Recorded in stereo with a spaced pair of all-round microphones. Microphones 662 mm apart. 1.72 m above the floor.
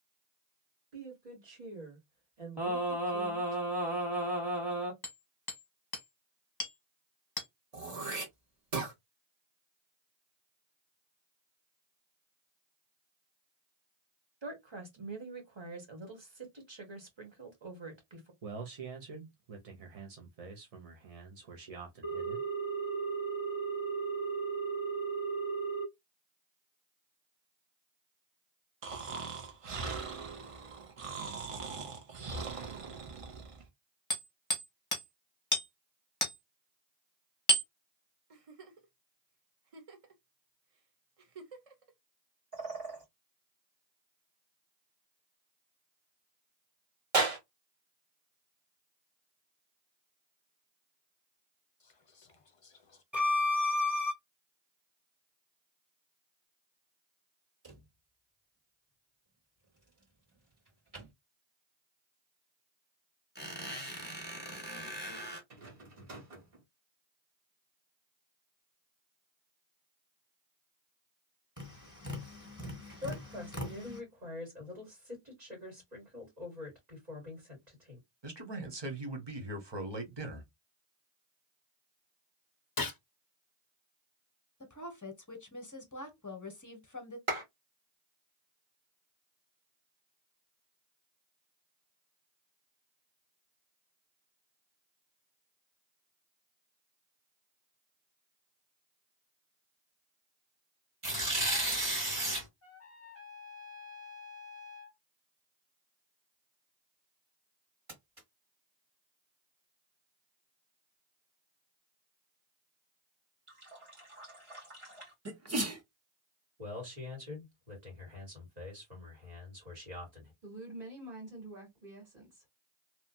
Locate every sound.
0.9 s a woman speaking: 75° right (ahead or behind), 1.7 m; by 3.6 s 45° right (ahead or behind), 1.6 m
2.6 s singing: 5° right (ahead or behind), 0.9 m
5.0 s hammering: 35° left (ahead or behind), 0.9 m
7.7 s throat clearing: 60° right (ahead or behind), 1.3 m
14.4 s a woman speaking: 40° right (ahead or behind), 1.1 m
18.4 s a man speaking: 60° right (ahead or behind), 0.7 m
22.0 s a ringtone: 50° right (ahead or behind), 1.6 m
28.8 s snoring: 55° right (ahead or behind), 0.7 m
34.1 s hammering: 25° left (ahead or behind), 1.0 m
38.3 s a giggle: 55° right (ahead or behind), 0.7 m
42.5 s a bird: 70° right (ahead or behind), 1.9 m
47.1 s a clap: 55° right (ahead or behind), 1.3 m
51.8 s whispering: 50° left (ahead or behind), 0.7 m
53.1 s a violin: centre (ahead or behind), 0.6 m
57.6 s a drawer: 55° right (ahead or behind), 2.0 m
63.4 s a squeak: 15° left (ahead or behind), 1.3 m
65.5 s a rattle: 75° right (ahead or behind), 1.2 m
71.6 s tapping: 15° right (ahead or behind), 1.8 m
73.0 s a woman speaking: 80° right, 2 m
78.2 s a man speaking: 40° right (ahead or behind), 1.0 m
82.8 s a gunshot: 35° left (ahead or behind), 0.5 m
84.6 s a woman speaking: 25° left (ahead or behind), 0.8 m
87.3 s a clap: 45° right (ahead or behind), 1.4 m
101.0 s tearing paper: 35° right (ahead or behind), 1.8 m
102.6 s a trumpet: 20° left (ahead or behind), 1.1 m
107.9 s crumpling: 50° right (ahead or behind), 2.5 m
113.5 s a running tap: 45° right (ahead or behind), 1.5 m
115.2 s a sneeze: 25° right (ahead or behind), 0.8 m
116.6 s a man speaking: 75° right (ahead or behind), 1.9 m
120.4 s a woman speaking: 75° right (ahead or behind), 2 m